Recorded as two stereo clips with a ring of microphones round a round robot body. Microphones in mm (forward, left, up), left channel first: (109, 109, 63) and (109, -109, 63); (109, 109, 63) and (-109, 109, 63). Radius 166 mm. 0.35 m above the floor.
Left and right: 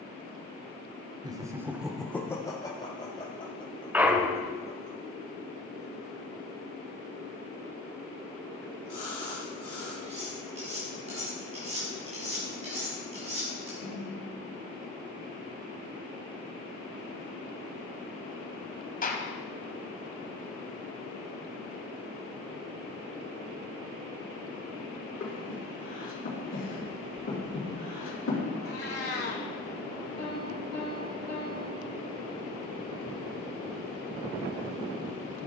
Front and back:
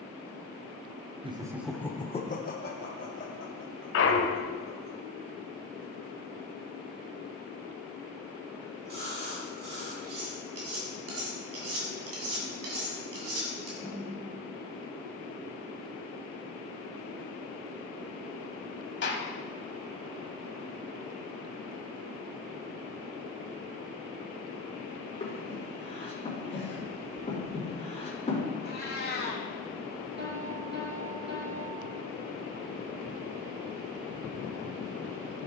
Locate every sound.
1.2 s laughter: 140° right, 0.9 m; by 4.9 s 25° left, 3 m
3.9 s a clunk: 5° right, 1.2 m
8.6 s a splash: 140° left, 4 m
10.0 s cutlery clinking: 155° right, 2.5 m
13.8 s a snare drum: 115° right, 3.5 m
19.0 s a gunshot: 35° left, 1.6 m
25.2 s breathing: 60° left, 3.5 m
28.6 s a cat meowing: 45° left, 2 m
30.2 s a piano: 140° left, 4.5 m